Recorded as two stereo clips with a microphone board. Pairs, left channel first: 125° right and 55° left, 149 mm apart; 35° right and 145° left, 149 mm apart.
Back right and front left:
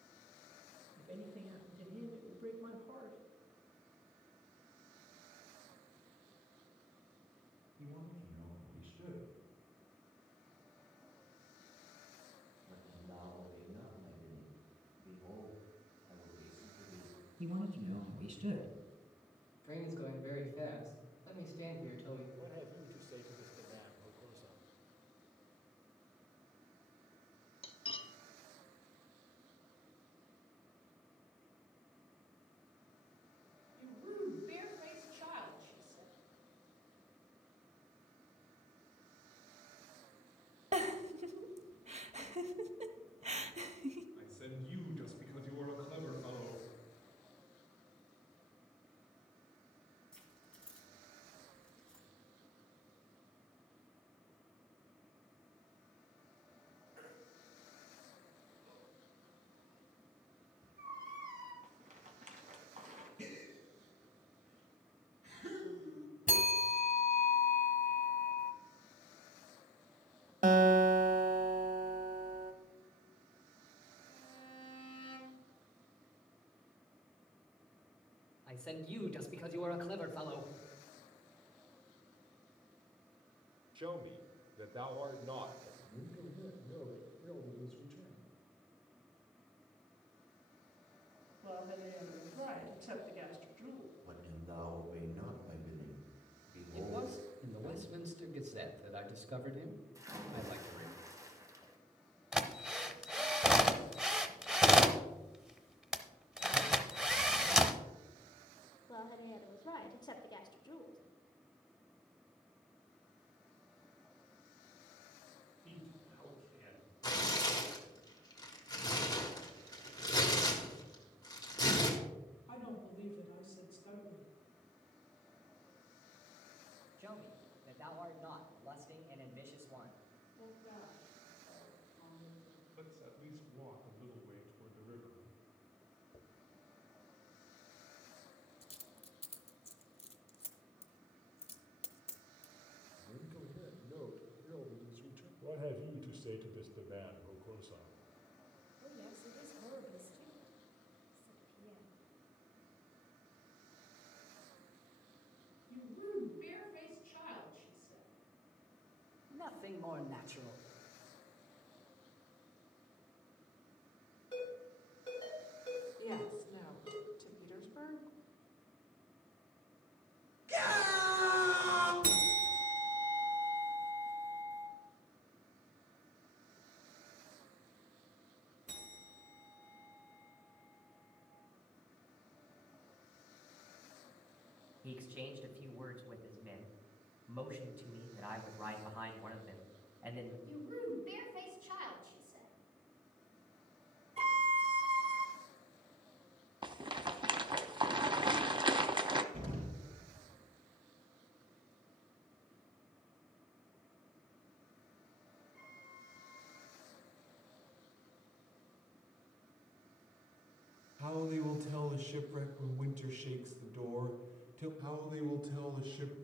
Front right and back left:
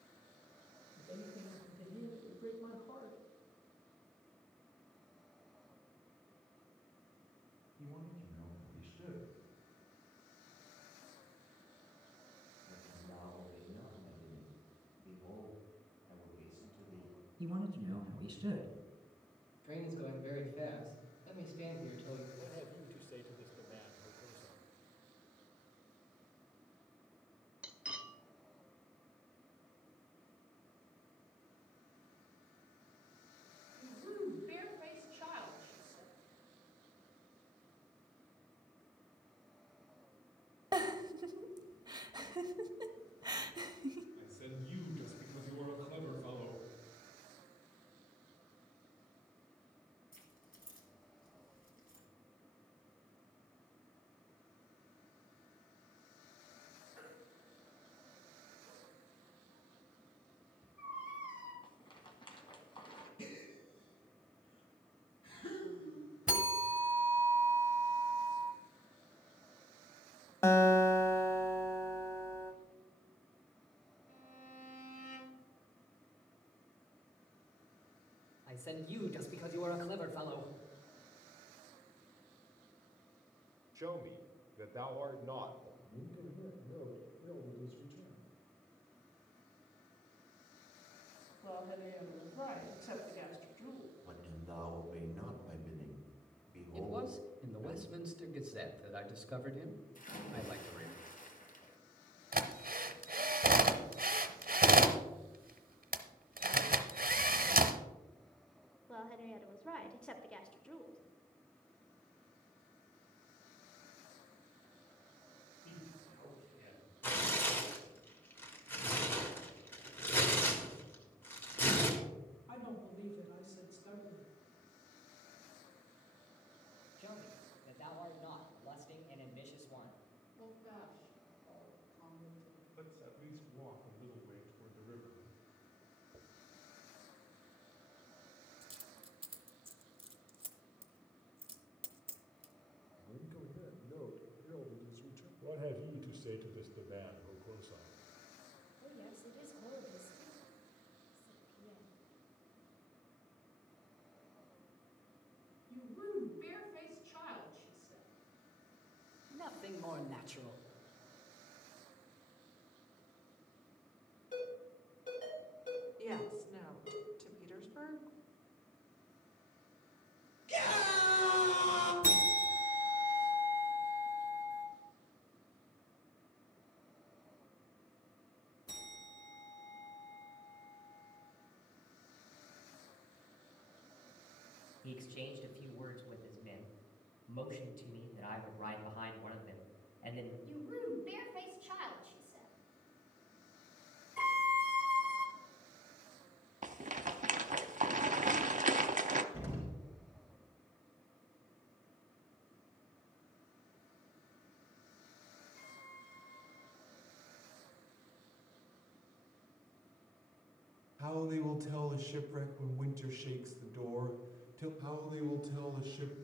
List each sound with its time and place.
1.0 s a man speaking: 25° left, 3.5 m
7.8 s a man speaking: 45° left, 3 m
12.7 s a man speaking: 5° right, 2.5 m
17.4 s a man speaking: 85° left, 3.5 m
19.6 s a man speaking: 55° right, 4.5 m
22.4 s a man speaking: 25° left, 1.1 m
27.6 s cutlery clinking: 135° right, 0.6 m
33.8 s a woman speaking: 75° left, 2.5 m
40.7 s a giggle: 90° left, 0.6 m
44.1 s a man speaking: 40° right, 4 m
50.1 s keys jangling: 40° right, 1.9 m
57.0 s a baby crying: 65° left, 2.5 m
61.6 s a rattle: 25° left, 1.5 m
63.2 s a gasp: 20° left, 2.5 m
66.3 s a bell: 130° right, 1.4 m
70.4 s a guitar: 40° left, 1.0 m
74.1 s a violin: 70° right, 1.5 m
78.5 s a man speaking: 55° right, 1.4 m
83.8 s a man speaking: 90° left, 1.0 m
85.8 s a man speaking: 40° right, 1.8 m
91.4 s a woman speaking: 30° left, 3.5 m
94.0 s a man speaking: 60° left, 3 m
96.7 s a man speaking: 65° left, 1.5 m
100.0 s a splash: 10° right, 1.2 m
102.3 s a drill: 140° left, 0.7 m
108.9 s a woman speaking: 110° right, 0.8 m
115.6 s a man speaking: 35° right, 5.5 m
117.0 s tearing paper: 95° right, 1.4 m
122.5 s a woman speaking: 75° right, 4 m
127.0 s a man speaking: 15° right, 2.0 m
130.4 s a woman speaking: 75° right, 4.5 m
132.8 s a man speaking: 40° left, 1.9 m
136.1 s a dropped coin: 165° right, 0.6 m
143.0 s a man speaking: 5° right, 1.1 m
145.4 s a man speaking: 100° left, 1.2 m
148.8 s a woman speaking: 10° left, 1.9 m
155.7 s a woman speaking: 100° right, 6 m
159.3 s a man speaking: 60° left, 1.1 m
164.3 s a ringtone: 65° right, 4 m
166.0 s a woman speaking: 115° right, 1.3 m
170.5 s a scream: 15° right, 2.5 m
172.0 s a bell: 75° left, 2.5 m
178.7 s a bell: 30° left, 3 m
184.8 s a man speaking: 20° right, 2 m
190.4 s a woman speaking: 70° left, 3.5 m
194.2 s a violin: 75° left, 1.6 m
196.6 s a rattle: 115° left, 0.5 m
199.3 s an explosion: 70° left, 3.5 m
205.5 s a violin: 25° right, 2 m
211.0 s a man speaking: 80° left, 1.8 m
214.8 s a man speaking: 100° left, 1.8 m